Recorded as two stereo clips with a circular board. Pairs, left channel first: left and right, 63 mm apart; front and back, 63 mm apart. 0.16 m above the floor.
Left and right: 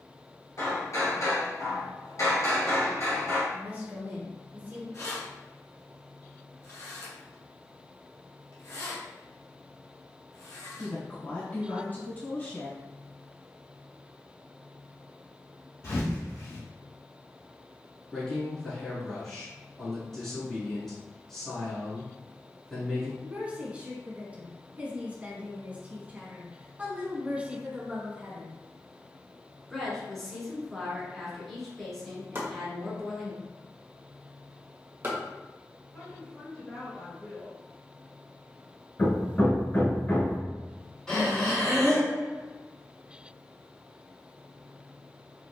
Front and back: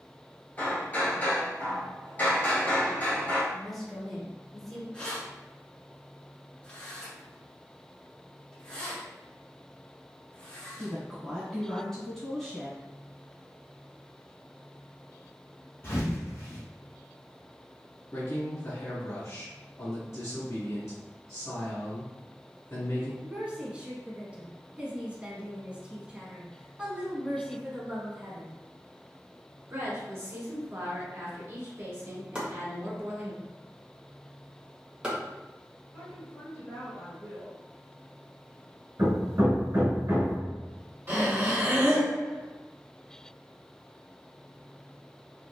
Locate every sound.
0.6 s hammering: 60° left, 1.9 m
3.5 s a woman speaking: 85° right, 1.5 m
4.9 s keys jangling: 70° left, 1.2 m
10.8 s a woman speaking: 75° left, 1.2 m
15.8 s a thud: 50° left, 1.7 m
18.1 s a man speaking: 10° left, 1.6 m
23.2 s a woman speaking: 130° right, 1.1 m
29.7 s a woman speaking: 170° left, 1.3 m
32.4 s chopping: 115° right, 1.5 m
35.9 s a woman speaking: 15° left, 1.5 m
39.0 s hammering: 145° left, 1.6 m
41.1 s breathing: 160° left, 1.8 m